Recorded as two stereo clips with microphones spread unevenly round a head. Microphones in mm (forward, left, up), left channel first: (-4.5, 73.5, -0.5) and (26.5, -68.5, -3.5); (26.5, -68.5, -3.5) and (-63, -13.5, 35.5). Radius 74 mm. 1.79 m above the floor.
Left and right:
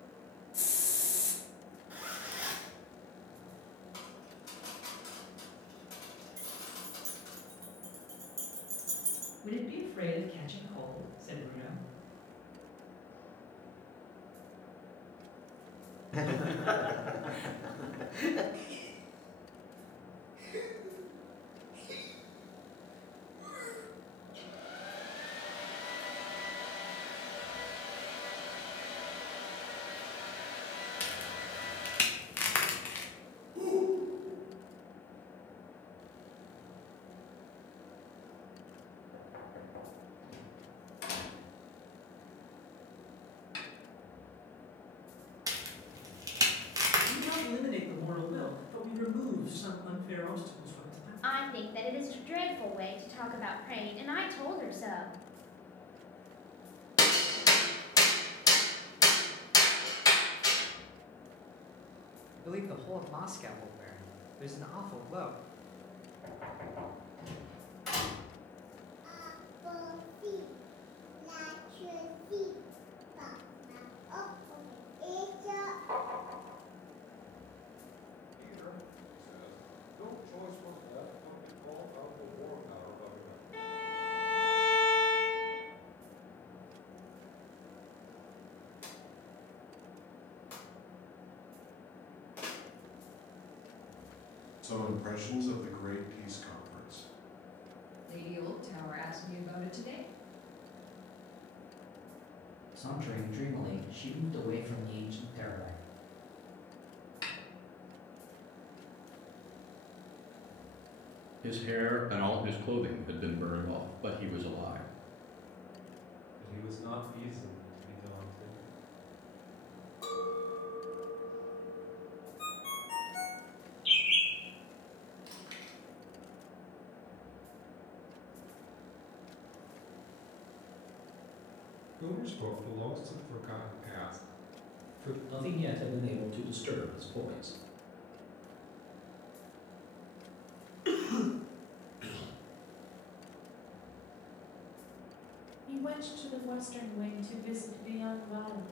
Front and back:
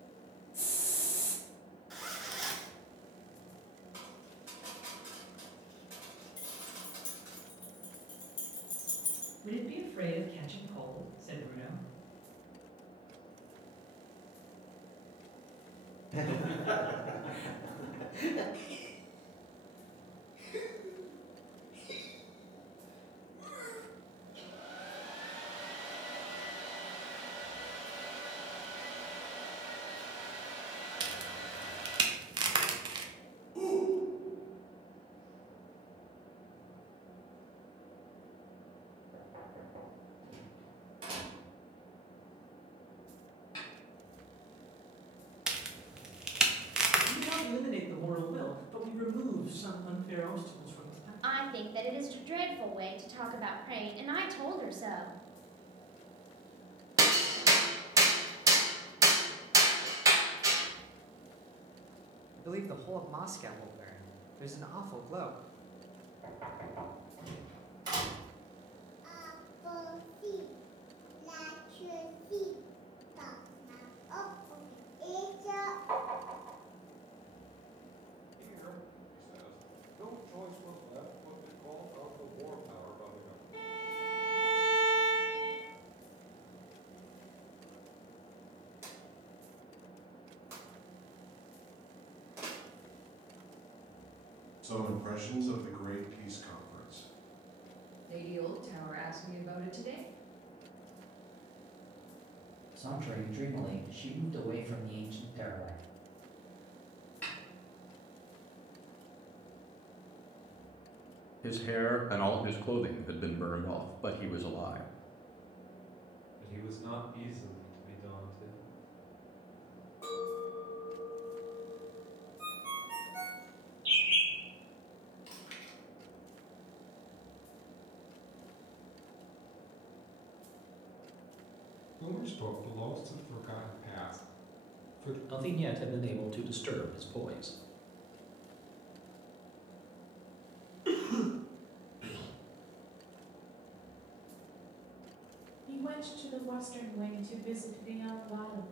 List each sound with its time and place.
0.5 s a hiss: 60° left, 0.8 m
1.9 s a zipper: 150° right, 0.6 m
3.9 s a dropped coin: 150° left, 1.9 m
6.4 s keys jangling: 70° right, 0.8 m
9.4 s a man speaking: 140° left, 1.9 m
16.1 s laughter: 20° left, 0.6 m
18.5 s a gasp: 60° right, 1.3 m
24.2 s a hair dryer: 100° left, 2 m
31.0 s a crack: straight behind, 0.6 m
33.5 s a shout: 130° right, 0.8 m
39.1 s knocking: 110° left, 0.9 m
43.5 s a snare drum: 45° left, 1.0 m
45.5 s a crack: 140° right, 0.7 m
47.1 s a man speaking: 120° left, 2 m
51.2 s a woman speaking: straight behind, 0.8 m
57.0 s hammering: 160° left, 0.6 m
62.4 s a man speaking: 165° right, 0.7 m
66.2 s knocking: 170° right, 2 m
69.0 s singing: 160° right, 1.1 m
75.9 s tapping: 150° right, 1.4 m
78.4 s a man speaking: 110° left, 1.6 m
83.5 s a violin: 40° left, 0.8 m
88.8 s a drawer: 175° left, 1.7 m
94.6 s a man speaking: 120° left, 1.7 m
98.1 s a woman speaking: 155° left, 1.6 m
102.8 s a man speaking: 120° left, 1.3 m
107.2 s a snare drum: 70° left, 1.0 m
111.4 s a man speaking: 105° right, 0.7 m
116.4 s a man speaking: 125° left, 2.5 m
120.0 s a clink: 60° left, 0.9 m
122.4 s a ringtone: 115° left, 0.8 m
123.8 s a bird: 170° right, 2 m
125.3 s chewing: 30° right, 1.0 m
132.0 s a man speaking: 50° right, 1.2 m
135.3 s a man speaking: 120° right, 1.2 m
140.8 s a cough: 90° left, 1.0 m
145.7 s a woman speaking: 60° left, 1.1 m